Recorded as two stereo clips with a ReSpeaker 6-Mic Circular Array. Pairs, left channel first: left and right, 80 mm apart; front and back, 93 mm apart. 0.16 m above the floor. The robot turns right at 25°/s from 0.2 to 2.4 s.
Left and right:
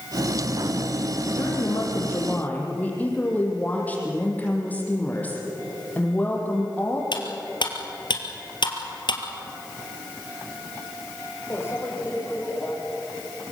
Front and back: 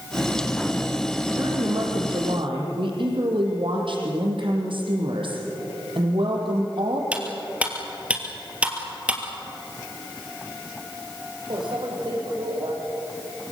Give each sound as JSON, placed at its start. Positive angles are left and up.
{"t": 1.3, "sound": "a woman speaking", "azimuth_deg": 135, "distance_m": 5.0}
{"t": 7.1, "sound": "cutlery clinking", "azimuth_deg": 105, "distance_m": 2.5}
{"t": 11.5, "sound": "a microwave", "azimuth_deg": 150, "distance_m": 6.0}